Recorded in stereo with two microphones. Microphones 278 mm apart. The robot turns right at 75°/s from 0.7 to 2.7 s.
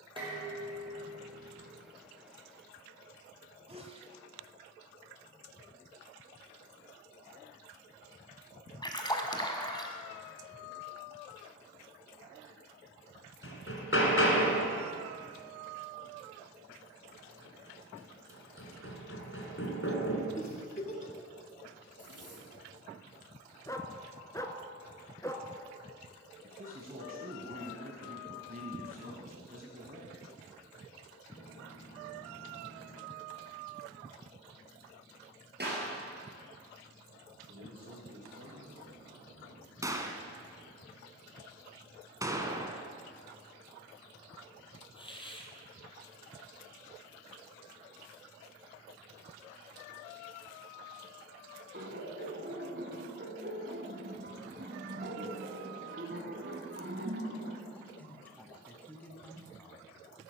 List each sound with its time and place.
0.2 s dishes clattering: 15° right (ahead or behind), 3.5 m; by 1.7 s 75° right (ahead or behind), 3.5 m
3.7 s a sneeze: 20° right (ahead or behind), 1.4 m
8.8 s a splash: 15° left (ahead or behind), 1.1 m
13.4 s hammering: 50° left (ahead or behind), 1.8 m
20.4 s a giggle: 30° left (ahead or behind), 1.3 m
21.9 s a zipper: 55° left (ahead or behind), 3.5 m
23.7 s a dog barking: 10° left (ahead or behind), 0.8 m
26.4 s a man speaking: 30° right (ahead or behind), 1.2 m
31.3 s a gunshot: 10° left (ahead or behind), 4.5 m
35.6 s a clap: 35° right (ahead or behind), 3.5 m
37.5 s a man speaking: 55° right (ahead or behind), 4.5 m
39.8 s a gunshot: 10° right (ahead or behind), 1.0 m
45.0 s a hiss: 20° left (ahead or behind), 1.5 m
51.7 s laughter: 40° right (ahead or behind), 1.3 m
57.7 s a man speaking: 5° left (ahead or behind), 1.2 m